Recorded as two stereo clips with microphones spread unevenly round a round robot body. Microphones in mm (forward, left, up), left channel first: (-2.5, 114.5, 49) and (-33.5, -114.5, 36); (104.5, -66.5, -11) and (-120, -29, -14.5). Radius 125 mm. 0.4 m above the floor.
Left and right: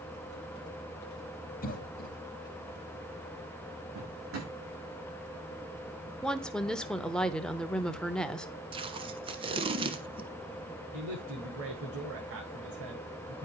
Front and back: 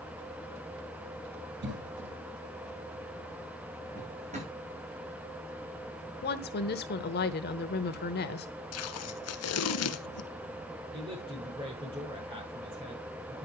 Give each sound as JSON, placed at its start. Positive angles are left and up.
{"t": 1.6, "sound": "a cough", "azimuth_deg": 130, "distance_m": 2.5}
{"t": 4.0, "sound": "a drawer", "azimuth_deg": -130, "distance_m": 7.0}
{"t": 6.2, "sound": "a woman speaking", "azimuth_deg": -5, "distance_m": 1.1}
{"t": 8.7, "sound": "tape being pulled", "azimuth_deg": -30, "distance_m": 1.1}
{"t": 10.9, "sound": "a man speaking", "azimuth_deg": -120, "distance_m": 7.5}